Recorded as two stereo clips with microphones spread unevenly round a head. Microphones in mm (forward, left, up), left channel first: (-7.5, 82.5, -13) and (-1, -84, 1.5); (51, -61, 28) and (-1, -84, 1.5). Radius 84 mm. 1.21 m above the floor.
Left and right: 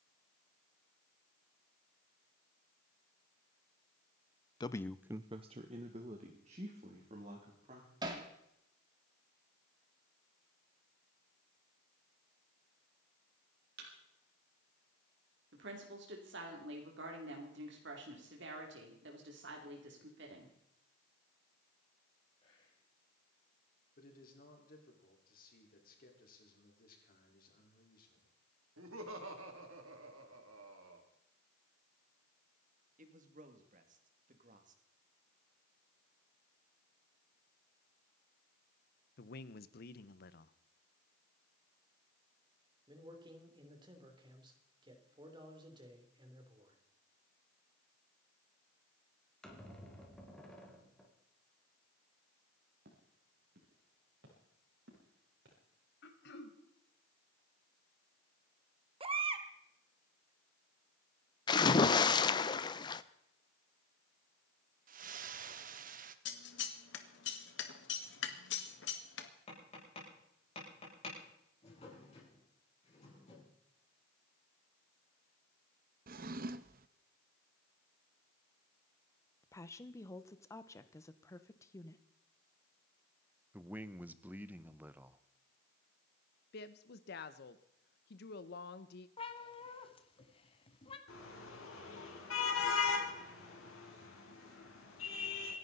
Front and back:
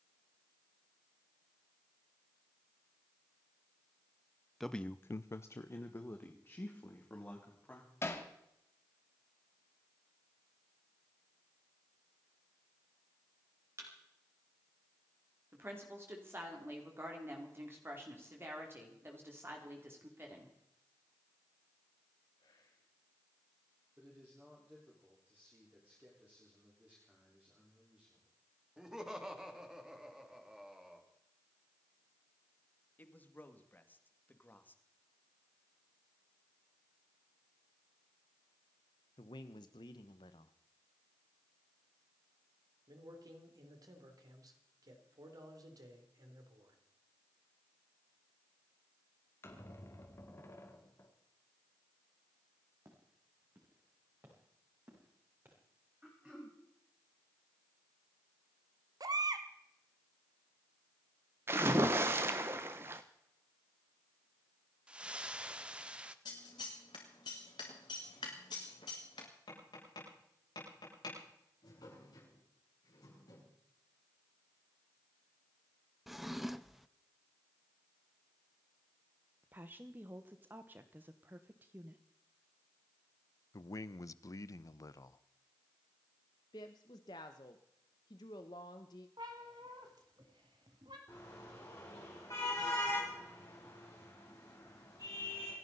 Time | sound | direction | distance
4.6 | a man speaking | 140° left | 0.7 m
8.0 | hammering | 20° right | 2.5 m
13.8 | a thud | 115° right | 4 m
15.5 | a woman speaking | 110° right | 3 m
22.4 | whispering | 30° left | 2.5 m
24.0 | a man speaking | 130° left | 4.5 m
28.8 | laughter | 80° right | 2.5 m
33.0 | a man speaking | 40° right | 2.5 m
39.2 | a man speaking | 65° left | 0.9 m
42.9 | a man speaking | 155° right | 3 m
49.4 | a squeak | 5° left | 2.5 m
52.9 | footsteps | 110° right | 4.5 m
56.0 | throat clearing | 110° left | 2.0 m
59.0 | a baby crying | 135° right | 1.4 m
61.5 | a splash | 155° left | 0.7 m
64.9 | a splash | 70° right | 1.1 m
66.2 | scissors | 70° left | 1.9 m
69.5 | tapping | 35° left | 7.5 m
71.6 | a drawer | 35° left | 7 m
76.1 | a drawer | 55° right | 0.8 m
79.4 | a woman speaking | 160° left | 1.0 m
83.5 | a man speaking | 5° right | 0.8 m
86.5 | a woman speaking | 60° left | 0.8 m
89.2 | a cat meowing | 150° left | 1.6 m
91.1 | a car horn | 85° left | 5 m